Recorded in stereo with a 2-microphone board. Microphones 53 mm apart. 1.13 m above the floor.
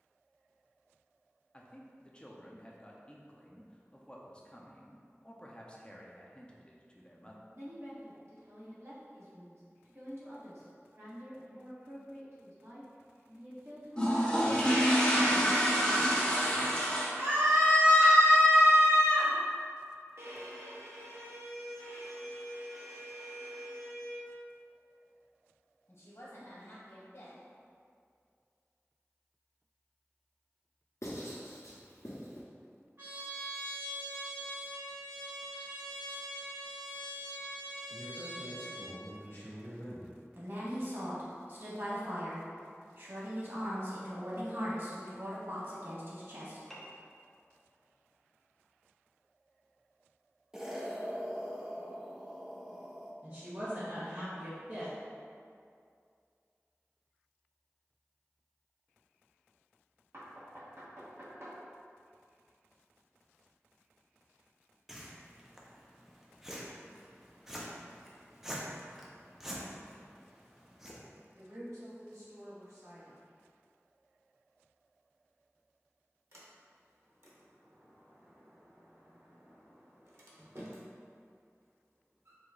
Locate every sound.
1.5 s a man speaking: 20° left (ahead or behind), 0.5 m
7.5 s a woman speaking: 60° right (ahead or behind), 1.4 m
14.0 s a toilet flushing: 20° left (ahead or behind), 0.9 m
17.2 s a scream: 60° right (ahead or behind), 1.2 m
20.2 s a violin: 60° right (ahead or behind), 0.6 m
25.9 s a woman speaking: 70° left (ahead or behind), 0.8 m
31.0 s writing: 80° left, 1.4 m
33.0 s a trumpet: 60° right (ahead or behind), 1.4 m
37.9 s a man speaking: 45° left (ahead or behind), 1.7 m
40.4 s a woman speaking: 50° right (ahead or behind), 1.1 m
46.7 s a piano: 10° left (ahead or behind), 0.5 m
50.5 s an explosion: 10° right (ahead or behind), 0.5 m
53.2 s a woman speaking: 40° right (ahead or behind), 1.0 m
60.1 s knocking: 55° right (ahead or behind), 1.3 m
64.9 s a whoosh: 5° right (ahead or behind), 0.5 m
71.3 s a woman speaking: 70° right (ahead or behind), 1.5 m
76.3 s a sliding door: 65° right (ahead or behind), 0.8 m